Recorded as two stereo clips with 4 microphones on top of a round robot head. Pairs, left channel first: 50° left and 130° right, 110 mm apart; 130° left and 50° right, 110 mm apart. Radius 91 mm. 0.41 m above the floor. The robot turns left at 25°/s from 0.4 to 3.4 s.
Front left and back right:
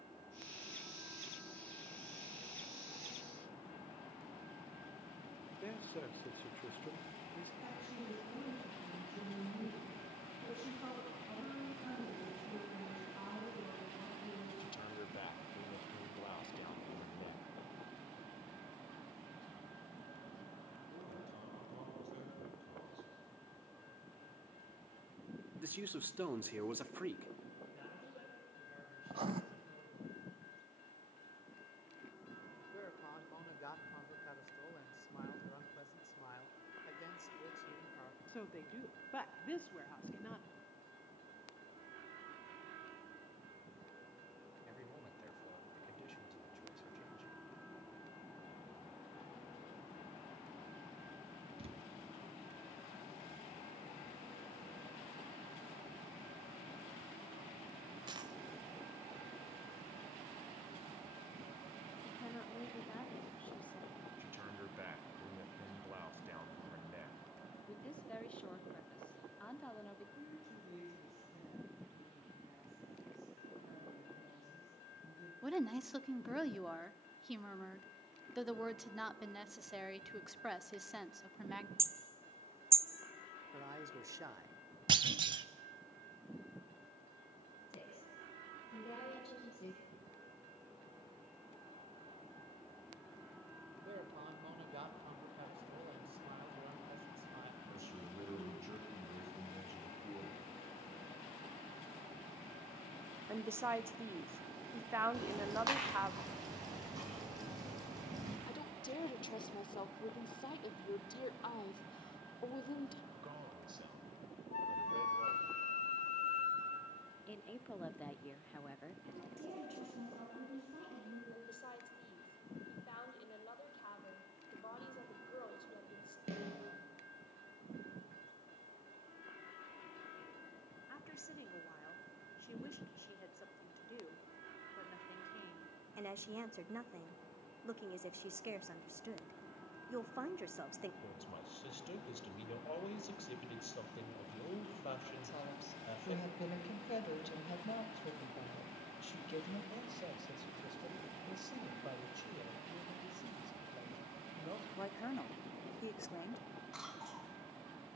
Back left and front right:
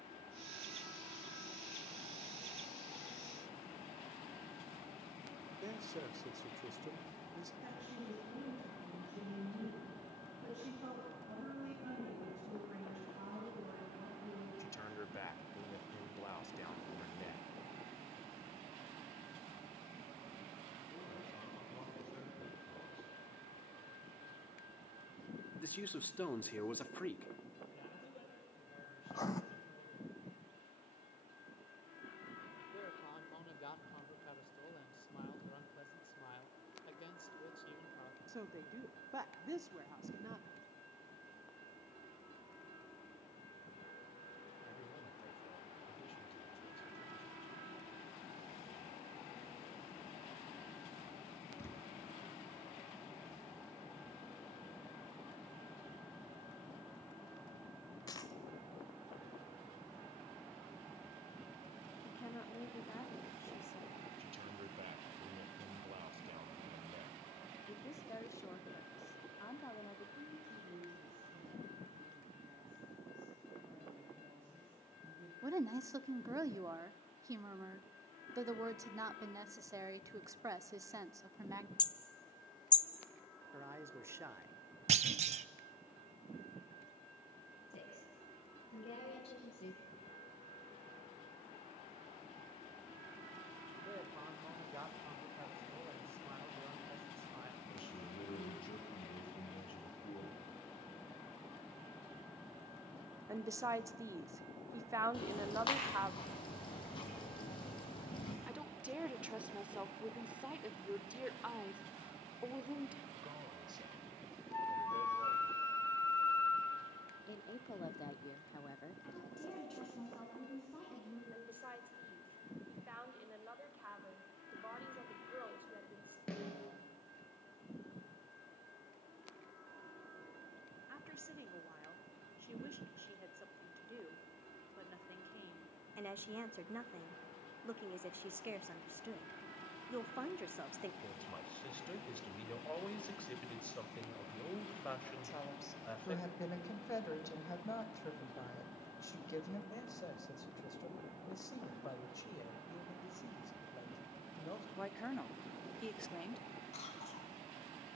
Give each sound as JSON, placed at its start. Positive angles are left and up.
{"t": 5.6, "sound": "a man speaking", "azimuth_deg": -15, "distance_m": 1.5}
{"t": 7.6, "sound": "a woman speaking", "azimuth_deg": -55, "distance_m": 5.5}
{"t": 14.6, "sound": "a man speaking", "azimuth_deg": 70, "distance_m": 1.4}
{"t": 20.9, "sound": "a man speaking", "azimuth_deg": -155, "distance_m": 8.0}
{"t": 25.6, "sound": "a man speaking", "azimuth_deg": -175, "distance_m": 1.0}
{"t": 27.7, "sound": "a man speaking", "azimuth_deg": 165, "distance_m": 8.5}
{"t": 29.1, "sound": "writing", "azimuth_deg": -170, "distance_m": 0.8}
{"t": 32.7, "sound": "a man speaking", "azimuth_deg": 110, "distance_m": 1.5}
{"t": 38.3, "sound": "a woman speaking", "azimuth_deg": -15, "distance_m": 0.9}
{"t": 44.7, "sound": "a man speaking", "azimuth_deg": 150, "distance_m": 2.5}
{"t": 51.6, "sound": "a thud", "azimuth_deg": -165, "distance_m": 1.8}
{"t": 58.1, "sound": "a dropped coin", "azimuth_deg": -175, "distance_m": 0.9}
{"t": 62.0, "sound": "a woman speaking", "azimuth_deg": 110, "distance_m": 1.0}
{"t": 64.2, "sound": "a man speaking", "azimuth_deg": -60, "distance_m": 1.8}
{"t": 67.7, "sound": "a woman speaking", "azimuth_deg": 120, "distance_m": 1.3}
{"t": 70.2, "sound": "a woman speaking", "azimuth_deg": -70, "distance_m": 6.5}
{"t": 75.4, "sound": "a woman speaking", "azimuth_deg": -40, "distance_m": 0.9}
{"t": 81.8, "sound": "hammering", "azimuth_deg": 170, "distance_m": 0.9}
{"t": 83.5, "sound": "a man speaking", "azimuth_deg": -100, "distance_m": 0.9}
{"t": 84.9, "sound": "a clunk", "azimuth_deg": -80, "distance_m": 0.6}
{"t": 87.7, "sound": "a woman speaking", "azimuth_deg": 110, "distance_m": 5.0}
{"t": 93.8, "sound": "a man speaking", "azimuth_deg": -115, "distance_m": 2.5}
{"t": 97.6, "sound": "a man speaking", "azimuth_deg": 170, "distance_m": 6.5}
{"t": 103.3, "sound": "a woman speaking", "azimuth_deg": -80, "distance_m": 0.9}
{"t": 105.1, "sound": "ticking", "azimuth_deg": 175, "distance_m": 5.5}
{"t": 108.5, "sound": "a woman speaking", "azimuth_deg": 25, "distance_m": 1.2}
{"t": 113.1, "sound": "a man speaking", "azimuth_deg": -95, "distance_m": 2.5}
{"t": 114.5, "sound": "a flute", "azimuth_deg": 60, "distance_m": 2.5}
{"t": 117.3, "sound": "a woman speaking", "azimuth_deg": 115, "distance_m": 0.9}
{"t": 119.0, "sound": "a woman speaking", "azimuth_deg": -145, "distance_m": 4.5}
{"t": 121.3, "sound": "a woman speaking", "azimuth_deg": 20, "distance_m": 2.5}
{"t": 126.3, "sound": "a snare drum", "azimuth_deg": -150, "distance_m": 7.0}
{"t": 130.9, "sound": "a woman speaking", "azimuth_deg": 0, "distance_m": 1.5}
{"t": 136.0, "sound": "a woman speaking", "azimuth_deg": -95, "distance_m": 0.8}
{"t": 141.0, "sound": "a man speaking", "azimuth_deg": 50, "distance_m": 2.5}
{"t": 145.2, "sound": "a woman speaking", "azimuth_deg": 65, "distance_m": 2.5}
{"t": 149.7, "sound": "a man speaking", "azimuth_deg": -175, "distance_m": 2.5}
{"t": 154.8, "sound": "a woman speaking", "azimuth_deg": 55, "distance_m": 0.8}
{"t": 156.7, "sound": "a cough", "azimuth_deg": 145, "distance_m": 4.0}